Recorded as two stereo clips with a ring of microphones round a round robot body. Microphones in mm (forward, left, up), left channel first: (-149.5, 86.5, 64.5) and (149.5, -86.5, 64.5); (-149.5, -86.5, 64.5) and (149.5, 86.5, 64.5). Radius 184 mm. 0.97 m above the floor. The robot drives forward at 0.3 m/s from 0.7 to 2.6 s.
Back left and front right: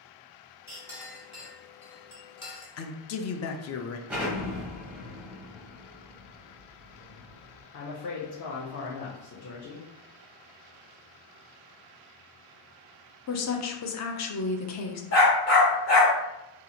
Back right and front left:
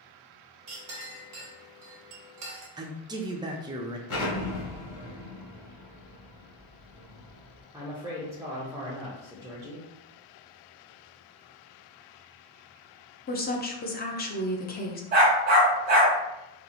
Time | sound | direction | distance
0.7 | a clink | 50° left | 1.4 m
2.8 | a man speaking | 105° left | 0.5 m
4.1 | an explosion | 115° right | 1.5 m
7.7 | a woman speaking | 110° left | 0.8 m
13.3 | a woman speaking | 155° left | 0.7 m
15.1 | a dog barking | 95° left | 1.2 m